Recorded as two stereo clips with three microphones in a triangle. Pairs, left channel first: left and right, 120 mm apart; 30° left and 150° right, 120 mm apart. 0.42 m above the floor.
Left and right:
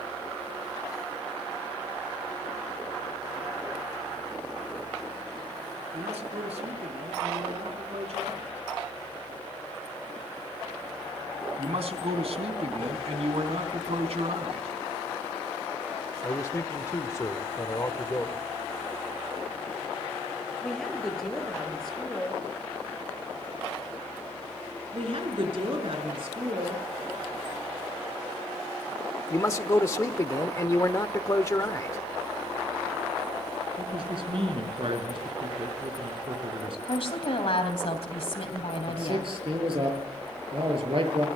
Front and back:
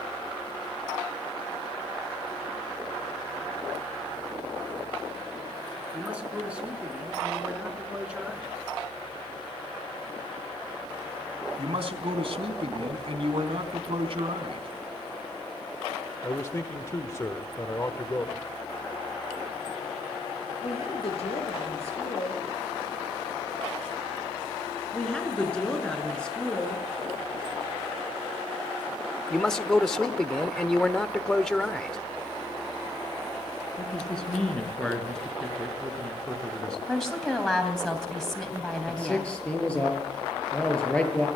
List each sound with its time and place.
5.9 s a man speaking: 70° right, 5 m
11.6 s a man speaking: 115° right, 4 m
16.2 s a man speaking: 65° left, 1.5 m
20.6 s a woman speaking: 5° left, 6.5 m
24.9 s a woman speaking: 50° right, 6 m
29.3 s a man speaking: 105° left, 1.0 m
33.8 s a man speaking: 55° right, 4.5 m
36.9 s a woman speaking: 115° left, 3 m
38.9 s a man speaking: 50° right, 6.5 m